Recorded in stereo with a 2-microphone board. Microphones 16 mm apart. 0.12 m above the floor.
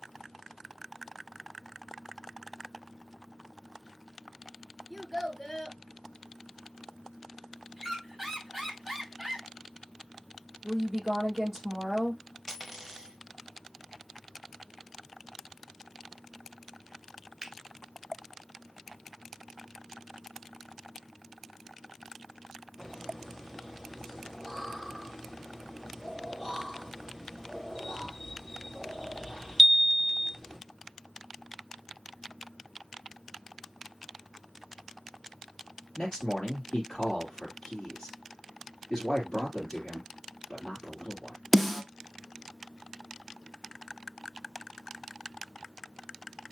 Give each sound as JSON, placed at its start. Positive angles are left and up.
{"t": 4.9, "sound": "a child speaking", "side_deg": 30, "distance_m": 0.9}
{"t": 7.8, "sound": "a squeak", "side_deg": 5, "distance_m": 5.0}
{"t": 10.6, "sound": "a woman speaking", "side_deg": 0, "distance_m": 4.0}
{"t": 12.5, "sound": "a dropped coin", "side_deg": -15, "distance_m": 2.0}
{"t": 17.4, "sound": "a finger snap", "side_deg": -30, "distance_m": 1.0}
{"t": 22.8, "sound": "laughter", "side_deg": 15, "distance_m": 3.0}
{"t": 29.6, "sound": "a chime", "side_deg": 5, "distance_m": 0.6}
{"t": 36.0, "sound": "a man speaking", "side_deg": 30, "distance_m": 2.0}
{"t": 41.5, "sound": "a snare drum", "side_deg": 5, "distance_m": 0.6}